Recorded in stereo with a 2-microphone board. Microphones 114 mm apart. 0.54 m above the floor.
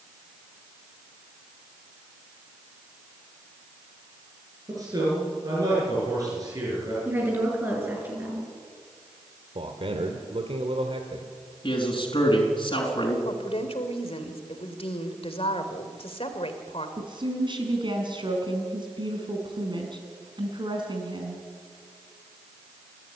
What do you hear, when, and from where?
4.7 s a man speaking: 35° right (ahead or behind), 8.5 m
7.0 s a woman speaking: 20° right (ahead or behind), 7.5 m
9.6 s a man speaking: 55° right (ahead or behind), 2 m
11.6 s a man speaking: 40° left (ahead or behind), 5 m
13.2 s a woman speaking: 55° left (ahead or behind), 2.5 m
17.0 s a woman speaking: 40° right (ahead or behind), 4.5 m